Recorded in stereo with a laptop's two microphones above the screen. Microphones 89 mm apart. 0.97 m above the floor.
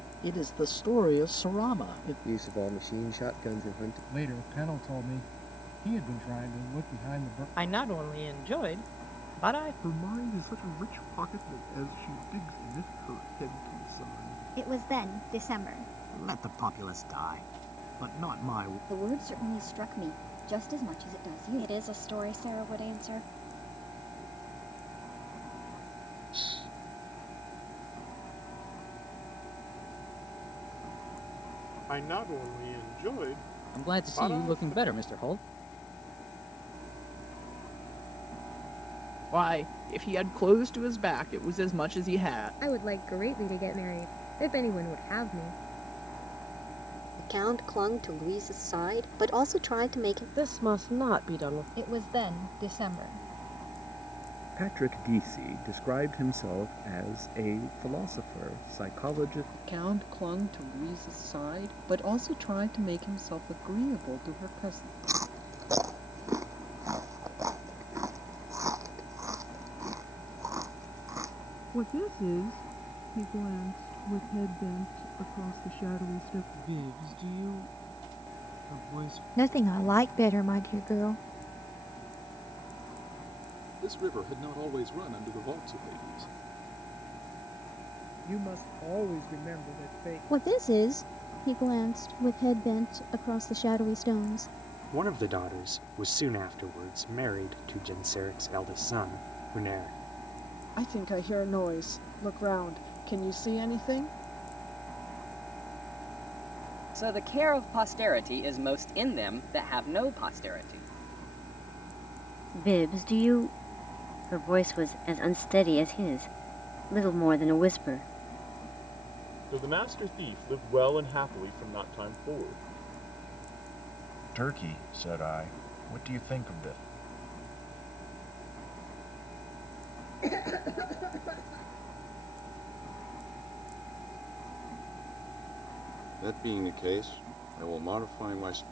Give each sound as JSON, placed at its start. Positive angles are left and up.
{"t": 0.2, "sound": "a man speaking", "side_deg": 60}
{"t": 2.2, "sound": "a man speaking", "side_deg": 45}
{"t": 4.1, "sound": "a man speaking", "side_deg": 0}
{"t": 7.6, "sound": "a man speaking", "side_deg": 15}
{"t": 9.8, "sound": "a man speaking", "side_deg": 25}
{"t": 14.6, "sound": "a woman speaking", "side_deg": -30}
{"t": 16.1, "sound": "a man speaking", "side_deg": -35}
{"t": 18.9, "sound": "a woman speaking", "side_deg": -55}
{"t": 21.6, "sound": "a woman speaking", "side_deg": -70}
{"t": 26.3, "sound": "a hiss", "side_deg": -75}
{"t": 31.9, "sound": "a man speaking", "side_deg": 30}
{"t": 33.7, "sound": "a man speaking", "side_deg": 55}
{"t": 39.3, "sound": "a man speaking", "side_deg": -5}
{"t": 42.6, "sound": "a woman speaking", "side_deg": 35}
{"t": 47.2, "sound": "a woman speaking", "side_deg": -55}
{"t": 50.4, "sound": "a woman speaking", "side_deg": -50}
{"t": 51.8, "sound": "a woman speaking", "side_deg": -65}
{"t": 54.6, "sound": "a man speaking", "side_deg": -30}
{"t": 59.5, "sound": "a woman speaking", "side_deg": -70}
{"t": 65.0, "sound": "chewing", "side_deg": -35}
{"t": 71.7, "sound": "a woman speaking", "side_deg": 15}
{"t": 76.5, "sound": "a woman speaking", "side_deg": -80}
{"t": 79.4, "sound": "a woman speaking", "side_deg": 35}
{"t": 83.8, "sound": "a man speaking", "side_deg": -65}
{"t": 88.2, "sound": "a woman speaking", "side_deg": -25}
{"t": 90.3, "sound": "a woman speaking", "side_deg": 45}
{"t": 94.9, "sound": "a man speaking", "side_deg": -65}
{"t": 100.8, "sound": "a woman speaking", "side_deg": 60}
{"t": 107.0, "sound": "a man speaking", "side_deg": -35}
{"t": 112.5, "sound": "a woman speaking", "side_deg": 15}
{"t": 119.5, "sound": "a man speaking", "side_deg": -70}
{"t": 124.3, "sound": "a man speaking", "side_deg": 15}
{"t": 130.2, "sound": "a cough", "side_deg": 35}
{"t": 136.2, "sound": "a man speaking", "side_deg": -55}